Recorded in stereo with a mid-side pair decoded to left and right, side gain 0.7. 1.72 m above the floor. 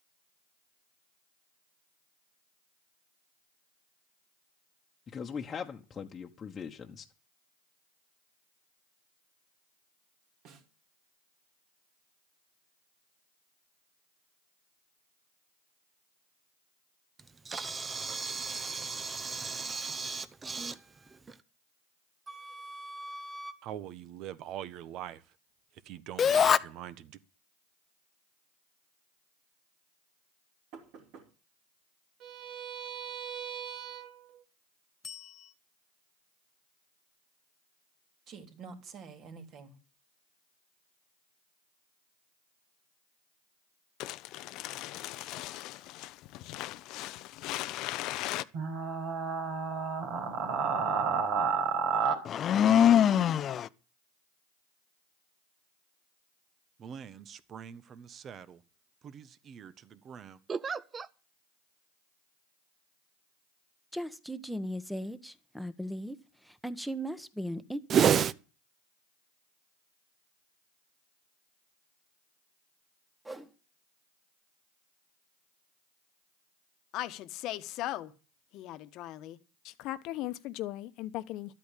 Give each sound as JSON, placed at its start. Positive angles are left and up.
{"t": 5.1, "sound": "a man speaking", "azimuth_deg": 30, "distance_m": 1.3}
{"t": 10.4, "sound": "a snare drum", "azimuth_deg": -55, "distance_m": 3.0}
{"t": 17.2, "sound": "a camera shutter", "azimuth_deg": -20, "distance_m": 1.0}
{"t": 22.3, "sound": "a flute", "azimuth_deg": -25, "distance_m": 2.5}
{"t": 23.6, "sound": "a man speaking", "azimuth_deg": -60, "distance_m": 1.2}
{"t": 26.2, "sound": "a shout", "azimuth_deg": 30, "distance_m": 0.9}
{"t": 30.7, "sound": "knocking", "azimuth_deg": -60, "distance_m": 3.0}
{"t": 32.2, "sound": "a violin", "azimuth_deg": -55, "distance_m": 2.0}
{"t": 35.0, "sound": "a bell", "azimuth_deg": 25, "distance_m": 1.7}
{"t": 38.3, "sound": "a woman speaking", "azimuth_deg": -45, "distance_m": 3.5}
{"t": 44.0, "sound": "crumpling", "azimuth_deg": 60, "distance_m": 0.7}
{"t": 48.5, "sound": "frying", "azimuth_deg": -65, "distance_m": 4.0}
{"t": 52.2, "sound": "a blender", "azimuth_deg": 40, "distance_m": 0.6}
{"t": 56.8, "sound": "a man speaking", "azimuth_deg": -40, "distance_m": 1.2}
{"t": 60.5, "sound": "a giggle", "azimuth_deg": -25, "distance_m": 0.7}
{"t": 63.9, "sound": "a woman speaking", "azimuth_deg": 0, "distance_m": 1.2}
{"t": 67.9, "sound": "a whoosh", "azimuth_deg": -35, "distance_m": 0.7}
{"t": 73.2, "sound": "a whoosh", "azimuth_deg": -15, "distance_m": 2.0}
{"t": 76.9, "sound": "a woman speaking", "azimuth_deg": 55, "distance_m": 1.3}
{"t": 79.7, "sound": "a woman speaking", "azimuth_deg": 60, "distance_m": 1.2}